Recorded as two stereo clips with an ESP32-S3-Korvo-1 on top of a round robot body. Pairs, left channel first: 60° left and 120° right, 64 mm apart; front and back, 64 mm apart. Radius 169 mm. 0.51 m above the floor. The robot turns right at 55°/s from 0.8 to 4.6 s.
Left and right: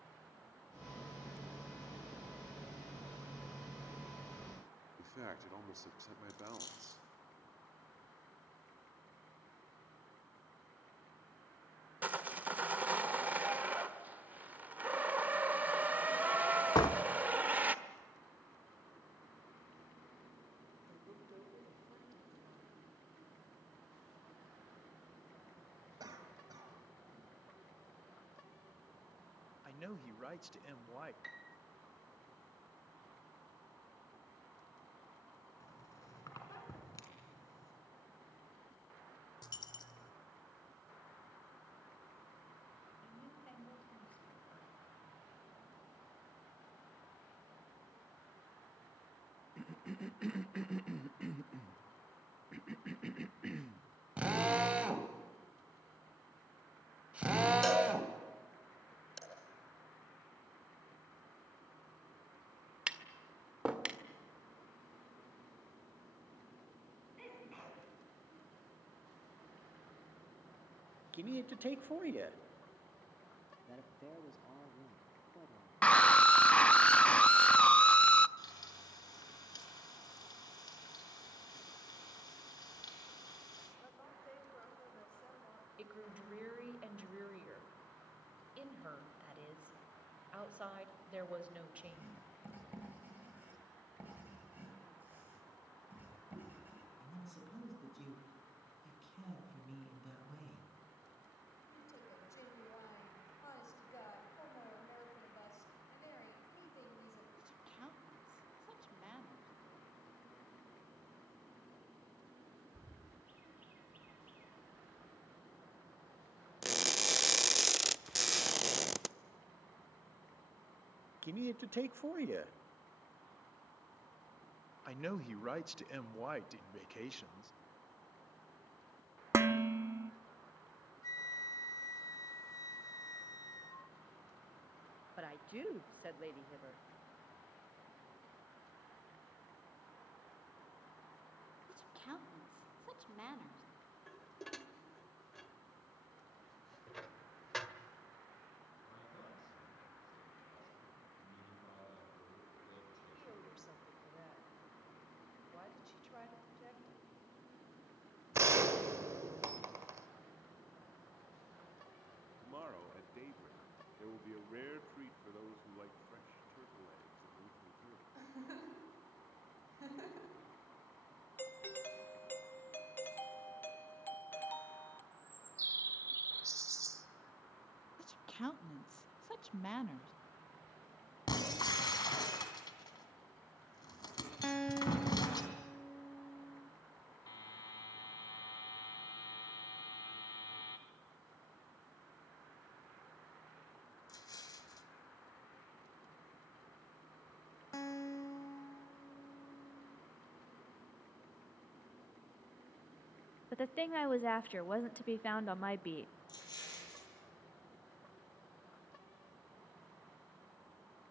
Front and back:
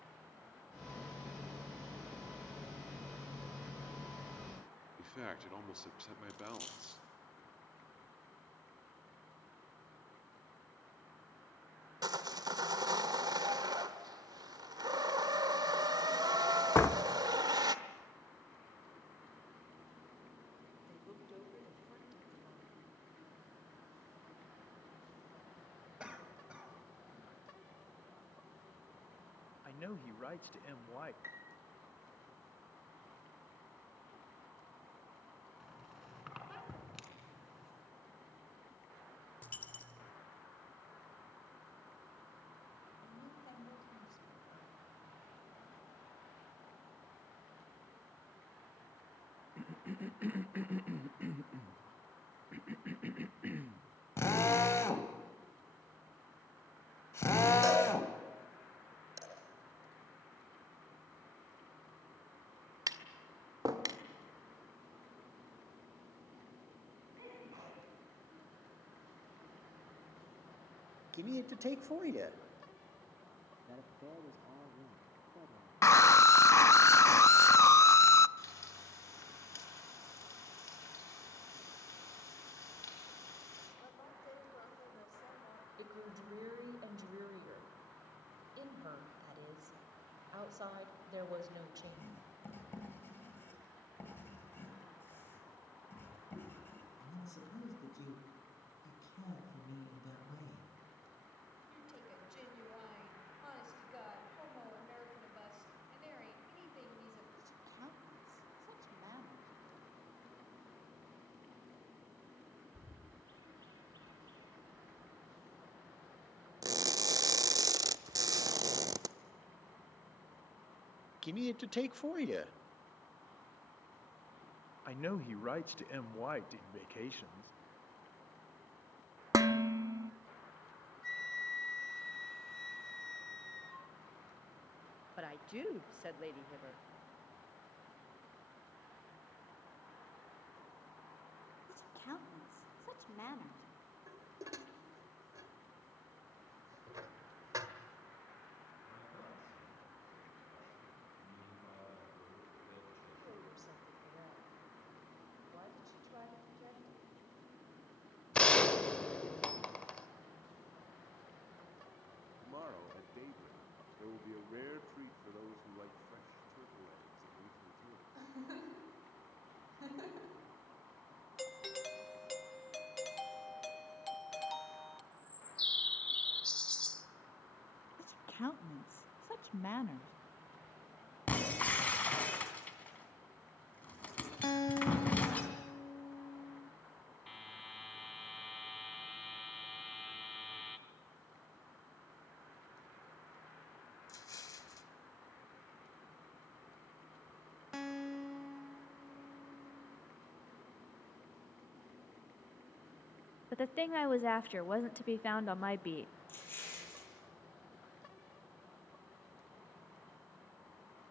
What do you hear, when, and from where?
5.0 s a man speaking: 105° right, 1.8 m
6.3 s a dropped coin: 75° left, 3 m
12.0 s sawing: 175° left, 1.3 m
16.8 s a door slam: 50° left, 1.0 m
20.9 s a woman speaking: 100° right, 3.5 m
26.0 s a cough: 105° right, 5 m
29.6 s a man speaking: 40° right, 1.2 m
31.2 s a piano: 155° left, 1.5 m
35.6 s a squeak: 95° left, 5 m
39.4 s a dropped coin: 65° left, 0.6 m
43.0 s a woman speaking: 10° right, 4 m
49.6 s a cough: 175° left, 0.6 m
54.2 s a drill: 50° right, 2 m
57.6 s a cowbell: 145° left, 4.5 m
62.9 s tapping: 165° left, 2 m
67.2 s a sneeze: 150° left, 5.5 m
71.1 s a man speaking: 170° right, 1.7 m
73.7 s a man speaking: 145° left, 1.6 m
75.8 s a scream: 5° right, 0.9 m
78.4 s frying: 45° left, 6.5 m
83.8 s a woman speaking: 15° right, 4 m
85.8 s a woman speaking: 170° left, 3 m
91.8 s writing: 55° right, 9.5 m
97.0 s a man speaking: 30° right, 6.5 m
101.7 s a woman speaking: 100° left, 5 m
107.4 s a woman speaking: 165° left, 2.5 m
112.7 s a bird: 175° left, 4 m
116.6 s crushing: 150° left, 0.5 m
121.2 s a man speaking: 100° right, 0.8 m
124.8 s a man speaking: 40° right, 1.1 m
129.3 s dishes clattering: 165° right, 0.9 m
131.0 s a flute: 80° left, 1.5 m
135.2 s a woman speaking: 135° right, 1.0 m
141.7 s a woman speaking: 50° right, 2.5 m
144.1 s dishes clattering: 145° left, 1.9 m
148.8 s a man speaking: 50° left, 9.5 m
153.1 s a woman speaking: 155° left, 4 m
158.3 s a gunshot: 75° right, 2 m
162.4 s a man speaking: 175° right, 1.3 m
168.2 s a giggle: 160° right, 5 m
171.4 s a doorbell: 90° left, 1.7 m
175.1 s a bird: 75° right, 0.8 m
178.0 s a woman speaking: 15° right, 0.8 m
181.3 s breaking glass: 65° left, 3.5 m
184.4 s a guitar: 15° right, 0.7 m
187.3 s a buzzer: 90° left, 0.9 m
194.1 s an explosion: 35° left, 1.0 m
197.7 s a guitar: 100° left, 0.7 m
203.5 s a woman speaking: 25° left, 0.7 m
206.3 s an explosion: 60° left, 8.5 m